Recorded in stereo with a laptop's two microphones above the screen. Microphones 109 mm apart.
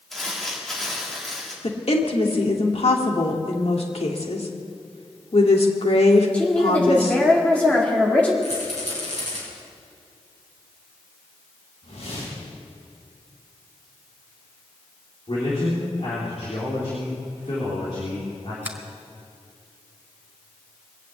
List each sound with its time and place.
0.1 s crumpling: 5° left (ahead or behind), 2 m
1.6 s a woman speaking: 70° left (ahead or behind), 2 m
6.3 s a woman speaking: 10° left (ahead or behind), 2.5 m
8.4 s a rattle: 85° left, 6 m
11.8 s a whoosh: 90° left, 8.5 m
15.3 s a man speaking: 60° left (ahead or behind), 3.5 m
18.6 s a finger snap: 15° right (ahead or behind), 2 m